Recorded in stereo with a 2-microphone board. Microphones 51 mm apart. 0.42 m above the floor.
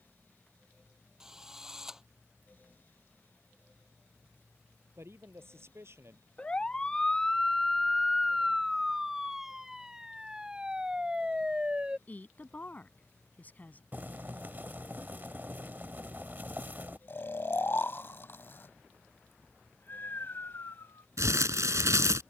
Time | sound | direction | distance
1.2 | a drill | 10° right (ahead or behind) | ?
5.0 | a man speaking | 55° right (ahead or behind) | ?
6.4 | a siren | 20° left (ahead or behind) | ?
12.1 | a woman speaking | 30° left (ahead or behind) | ?
13.9 | boiling | 40° right (ahead or behind) | ?
17.1 | snoring | 50° left (ahead or behind) | ?
21.2 | crumpling | 80° right | ?